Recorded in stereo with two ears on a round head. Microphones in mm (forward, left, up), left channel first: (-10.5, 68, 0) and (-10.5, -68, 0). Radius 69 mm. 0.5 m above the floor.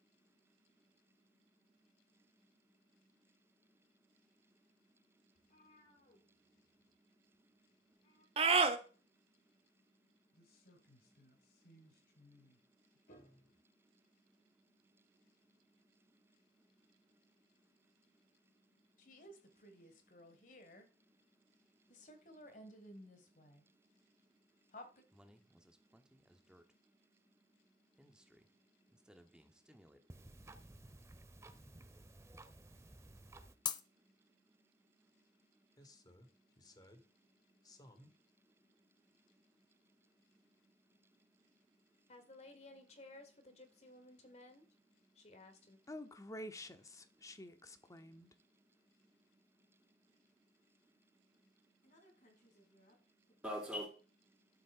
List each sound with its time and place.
5.3 s a cat meowing: 45° left (ahead or behind), 6.5 m; by 8.3 s 35° left (ahead or behind), 5 m
8.4 s a scream: 35° right (ahead or behind), 1.4 m
10.3 s a man speaking: 65° left (ahead or behind), 3 m
13.1 s a piano: 55° left (ahead or behind), 6.5 m
19.0 s a woman speaking: 55° left (ahead or behind), 2 m
21.9 s a woman speaking: 50° left (ahead or behind), 2 m
25.1 s a man speaking: 5° right (ahead or behind), 1.1 m
30.1 s ticking: 15° right (ahead or behind), 0.6 m
33.6 s breaking glass: 25° left (ahead or behind), 0.5 m
35.8 s a man speaking: 25° left (ahead or behind), 1.8 m
42.1 s a woman speaking: 40° left (ahead or behind), 2 m
45.9 s a woman speaking: 20° left (ahead or behind), 0.9 m
51.8 s a woman speaking: 50° left (ahead or behind), 5 m
53.4 s an alarm: 5° right (ahead or behind), 5 m